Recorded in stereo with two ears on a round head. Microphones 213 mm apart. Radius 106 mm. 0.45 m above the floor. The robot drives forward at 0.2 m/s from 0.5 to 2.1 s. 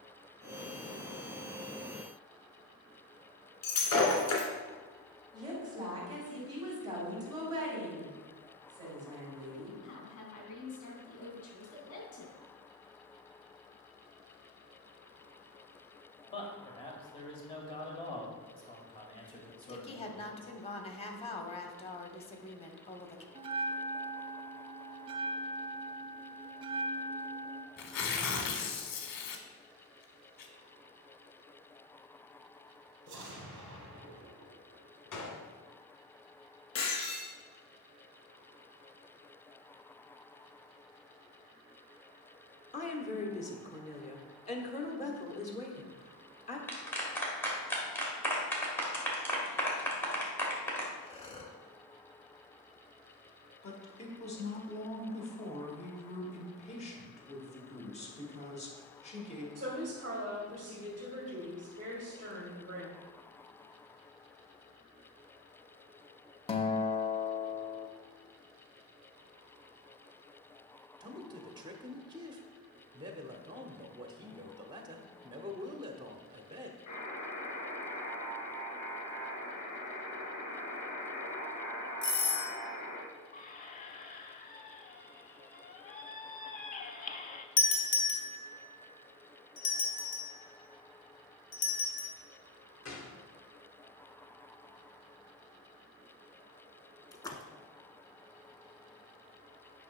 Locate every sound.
3.6 s breaking glass: 85° left, 2 m
5.3 s a woman speaking: 15° right (ahead or behind), 3.5 m
9.8 s a woman speaking: 60° left (ahead or behind), 3.5 m
16.3 s a man speaking: 20° left (ahead or behind), 2.0 m
19.7 s a woman speaking: 25° left (ahead or behind), 0.9 m
23.4 s a bell: 20° right (ahead or behind), 0.5 m
27.8 s tearing paper: 70° left (ahead or behind), 1.1 m
33.1 s an explosion: 45° right (ahead or behind), 2.5 m
35.1 s a gunshot: 85° left, 1.9 m
36.8 s breaking glass: 70° left (ahead or behind), 2.5 m
42.7 s a woman speaking: 30° left (ahead or behind), 1.3 m
46.7 s a clap: 10° left (ahead or behind), 1.7 m
51.0 s breathing: 25° left (ahead or behind), 1.0 m
53.6 s a woman speaking: 25° left (ahead or behind), 1.5 m
59.5 s a woman speaking: 30° right (ahead or behind), 2 m
66.5 s a guitar: 20° left (ahead or behind), 0.6 m
71.0 s a man speaking: 20° right (ahead or behind), 0.8 m
76.9 s a buzzer: 75° left (ahead or behind), 4 m
82.0 s a doorbell: 20° left (ahead or behind), 1.7 m
83.3 s a squeak: 30° left (ahead or behind), 0.7 m
87.6 s a doorbell: 35° left (ahead or behind), 1.6 m
92.8 s a gunshot: 55° left (ahead or behind), 1.2 m
97.1 s a splash: 15° left (ahead or behind), 0.8 m